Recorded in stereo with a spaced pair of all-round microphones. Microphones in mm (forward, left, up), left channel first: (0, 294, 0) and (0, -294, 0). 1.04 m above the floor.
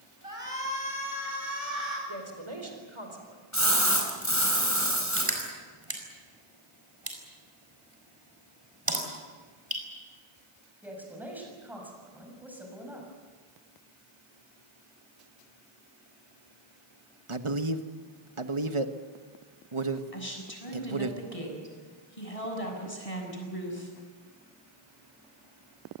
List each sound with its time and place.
0.2 s a shout: 70° right (ahead or behind), 7 m; by 2.0 s 50° right (ahead or behind), 7.5 m
2.1 s a woman speaking: 55° right (ahead or behind), 4.5 m
3.5 s a splash: 25° left (ahead or behind), 4.5 m
5.2 s crushing: 40° right (ahead or behind), 4.5 m
10.8 s a woman speaking: 5° right (ahead or behind), 6.5 m
17.3 s a man speaking: 55° right (ahead or behind), 1.4 m
20.1 s a woman speaking: 75° left (ahead or behind), 6.5 m